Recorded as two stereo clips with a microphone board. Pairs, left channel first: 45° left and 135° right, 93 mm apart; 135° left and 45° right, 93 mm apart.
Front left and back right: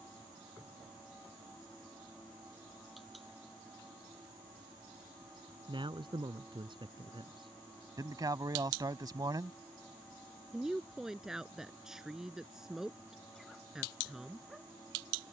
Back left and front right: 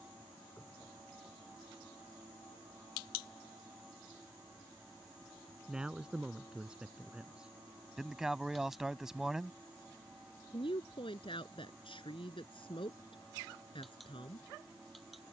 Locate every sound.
5.7 s a man speaking: 125° right
8.0 s a man speaking: 125° right
10.5 s a woman speaking: 140° left